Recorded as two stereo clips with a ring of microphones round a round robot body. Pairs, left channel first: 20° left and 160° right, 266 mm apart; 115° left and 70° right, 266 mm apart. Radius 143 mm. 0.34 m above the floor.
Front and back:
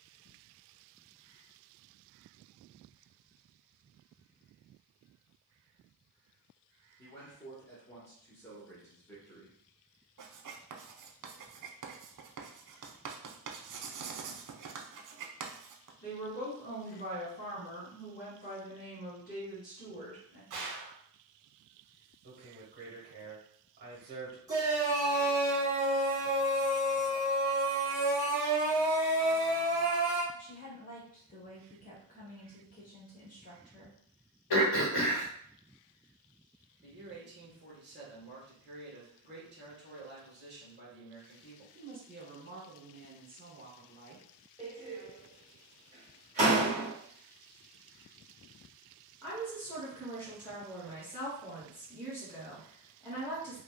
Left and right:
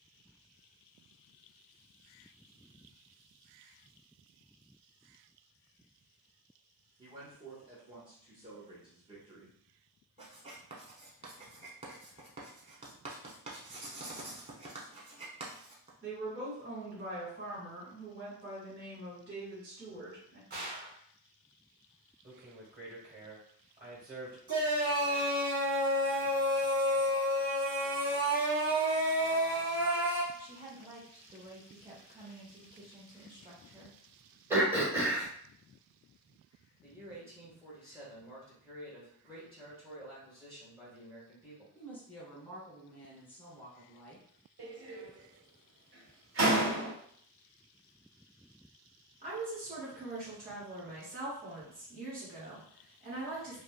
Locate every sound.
7.0 s a man speaking: 40° right, 0.9 m
10.2 s writing: 135° right, 0.6 m
16.0 s a woman speaking: 30° right, 1.5 m
20.5 s a gunshot: 125° right, 0.9 m
22.2 s a man speaking: 115° right, 1.7 m
24.5 s a shout: 85° right, 1.7 m
30.3 s a woman speaking: 10° right, 0.9 m
34.5 s throat clearing: 15° left, 1.2 m
36.8 s a man speaking: 145° right, 1.7 m
41.8 s a woman speaking: 170° right, 1.2 m
44.6 s a door slam: 95° right, 1.5 m
49.2 s a woman speaking: 50° right, 1.3 m